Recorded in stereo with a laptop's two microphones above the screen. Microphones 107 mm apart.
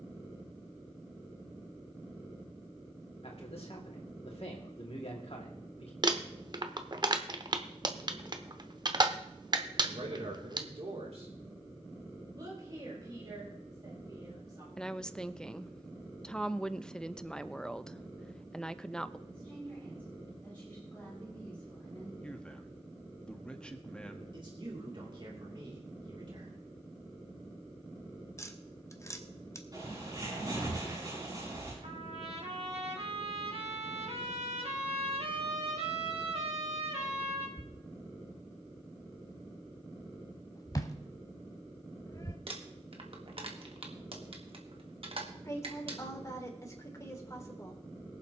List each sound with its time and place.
3.2 s a man speaking: 65° left (ahead or behind), 2.5 m
6.0 s crumpling: 40° right (ahead or behind), 0.7 m
9.8 s a man speaking: 65° right (ahead or behind), 3 m
12.3 s a woman speaking: 35° right (ahead or behind), 4.5 m
14.8 s a woman speaking: 5° left (ahead or behind), 0.6 m
19.3 s a woman speaking: 15° left (ahead or behind), 8 m
22.2 s a man speaking: 10° left (ahead or behind), 1.4 m
24.3 s a man speaking: 45° right (ahead or behind), 3 m
28.4 s tapping: 25° left (ahead or behind), 1.1 m
29.7 s a bird: 35° right (ahead or behind), 6.5 m
31.8 s a trumpet: 65° right (ahead or behind), 2 m
37.6 s a thud: 35° left (ahead or behind), 1.0 m
42.5 s crumpling: 55° right (ahead or behind), 1.6 m
45.4 s a woman speaking: 30° left (ahead or behind), 3 m